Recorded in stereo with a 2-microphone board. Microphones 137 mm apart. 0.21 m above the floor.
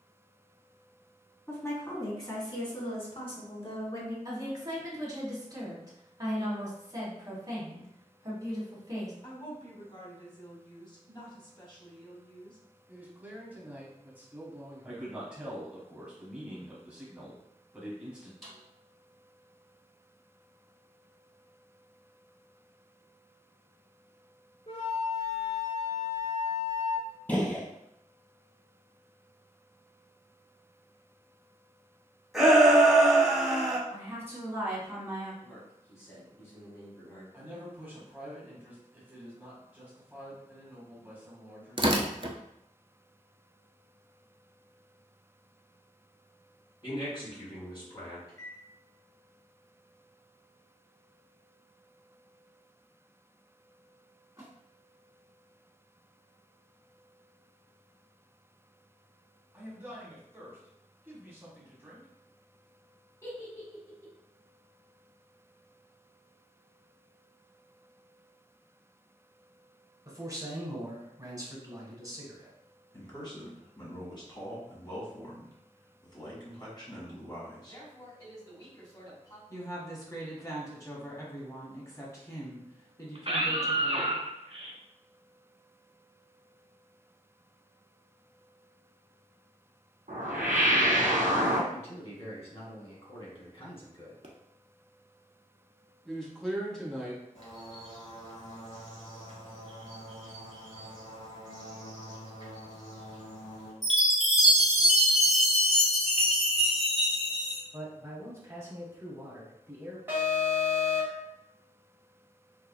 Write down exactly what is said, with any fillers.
With my colleagues, I see as little as possible, though when we... Of the excitement which had disturbed, I had almost said profaned, her beautiful face. I won't be regarded as ill-used, not especially ill-used. It is clearing tonight, but still blowing. I could not tell, of course, the meaning of the signal, but it instantly... rely upon my work, he said, using the name Bernard. I never push a private interest if it is not justified and ennobled by some larger. In executing this plan, I am dying of thirst. Give me something to drink. Before saying more, Ransford lighted a cigarette. In person, Monroe was tall and well-formed, with light complexion and blue eyes. Therefore, it is the weaker sort of pop. You have this great advantage over everyone except him, that you can go to her. Utility varies not only according to the kinds of good. It is clear tonight. But by once passing it through water, the air...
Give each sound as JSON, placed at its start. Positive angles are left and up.
{"t": 1.5, "sound": "a woman speaking", "side_deg": 20, "distance_m": 1.6}
{"t": 4.2, "sound": "a woman speaking", "side_deg": -25, "distance_m": 1.4}
{"t": 9.2, "sound": "a woman speaking", "side_deg": 35, "distance_m": 1.2}
{"t": 12.9, "sound": "a man speaking", "side_deg": -10, "distance_m": 1.0}
{"t": 14.8, "sound": "a man speaking", "side_deg": -10, "distance_m": 1.0}
{"t": 18.4, "sound": "a snare drum", "side_deg": 0, "distance_m": 1.6}
{"t": 24.7, "sound": "a flute", "side_deg": 50, "distance_m": 0.5}
{"t": 27.3, "sound": "a gunshot", "side_deg": 10, "distance_m": 1.0}
{"t": 32.3, "sound": "a shout", "side_deg": 0, "distance_m": 1.1}
{"t": 33.9, "sound": "a woman speaking", "side_deg": -15, "distance_m": 1.7}
{"t": 35.4, "sound": "a man speaking", "side_deg": 20, "distance_m": 1.3}
{"t": 37.3, "sound": "a man speaking", "side_deg": -10, "distance_m": 1.3}
{"t": 41.8, "sound": "tearing paper", "side_deg": -40, "distance_m": 0.6}
{"t": 46.8, "sound": "a man speaking", "side_deg": 40, "distance_m": 1.9}
{"t": 48.3, "sound": "a microwave", "side_deg": 30, "distance_m": 1.4}
{"t": 54.4, "sound": "a splash", "side_deg": -20, "distance_m": 1.8}
{"t": 59.5, "sound": "a man speaking", "side_deg": -15, "distance_m": 1.4}
{"t": 63.2, "sound": "a giggle", "side_deg": 20, "distance_m": 1.7}
{"t": 70.0, "sound": "a man speaking", "side_deg": -25, "distance_m": 1.1}
{"t": 72.9, "sound": "a man speaking", "side_deg": 30, "distance_m": 1.5}
{"t": 77.6, "sound": "a man speaking", "side_deg": 30, "distance_m": 1.5}
{"t": 79.5, "sound": "a woman speaking", "side_deg": 25, "distance_m": 1.2}
{"t": 83.2, "sound": "a scream", "side_deg": -50, "distance_m": 1.5}
{"t": 90.1, "sound": "a whoosh", "side_deg": -80, "distance_m": 1.2}
{"t": 91.7, "sound": "a man speaking", "side_deg": 45, "distance_m": 1.5}
{"t": 94.2, "sound": "a pop", "side_deg": -55, "distance_m": 0.7}
{"t": 96.0, "sound": "a man speaking", "side_deg": 5, "distance_m": 1.1}
{"t": 97.3, "sound": "a bird", "side_deg": 60, "distance_m": 2.0}
{"t": 103.8, "sound": "a chime", "side_deg": 0, "distance_m": 2.0}
{"t": 107.7, "sound": "a man speaking", "side_deg": -20, "distance_m": 1.0}
{"t": 110.1, "sound": "an alarm", "side_deg": -15, "distance_m": 1.5}